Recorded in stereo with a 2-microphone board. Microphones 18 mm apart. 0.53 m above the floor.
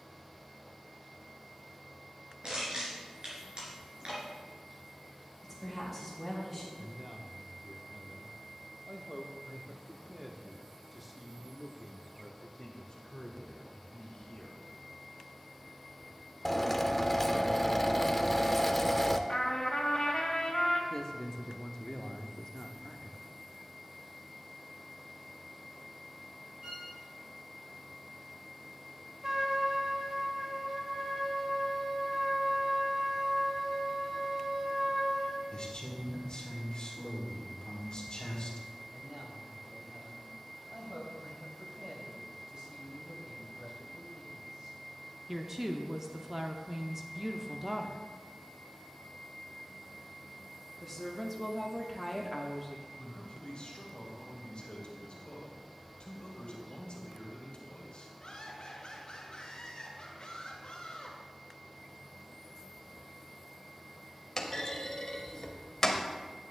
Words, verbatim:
It's perhaps as well you should know. I hope I have prepared you to see you looking for a continuous corridor here. This Vincent had once realized was not practical. His chin sank slowly upon his chest. And now, I hope I have prepared you to see you looking for a continuous. Here too was the Flower Queen's beautiful daughter. The servants will have retired hours. When Hercules struck out Harmony's head with his club, two others at once appeared in its place.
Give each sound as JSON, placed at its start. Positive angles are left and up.
{"t": 2.4, "sound": "crushing", "side_deg": -70, "distance_m": 3.5}
{"t": 5.4, "sound": "a woman speaking", "side_deg": -20, "distance_m": 3.5}
{"t": 6.8, "sound": "a man speaking", "side_deg": -5, "distance_m": 0.7}
{"t": 12.6, "sound": "a man speaking", "side_deg": 45, "distance_m": 1.3}
{"t": 16.4, "sound": "a drill", "side_deg": 5, "distance_m": 0.5}
{"t": 19.3, "sound": "a trumpet", "side_deg": 45, "distance_m": 1.4}
{"t": 20.9, "sound": "a man speaking", "side_deg": 35, "distance_m": 0.8}
{"t": 26.6, "sound": "a violin", "side_deg": -50, "distance_m": 2.0}
{"t": 29.2, "sound": "a trumpet", "side_deg": -30, "distance_m": 1.1}
{"t": 35.5, "sound": "a man speaking", "side_deg": 55, "distance_m": 2.0}
{"t": 38.9, "sound": "a man speaking", "side_deg": -45, "distance_m": 2.5}
{"t": 45.3, "sound": "a woman speaking", "side_deg": -20, "distance_m": 0.7}
{"t": 50.8, "sound": "a woman speaking", "side_deg": 0, "distance_m": 0.8}
{"t": 53.0, "sound": "a man speaking", "side_deg": 70, "distance_m": 2.5}
{"t": 58.2, "sound": "laughter", "side_deg": 60, "distance_m": 1.9}
{"t": 64.4, "sound": "a clunk", "side_deg": 25, "distance_m": 1.0}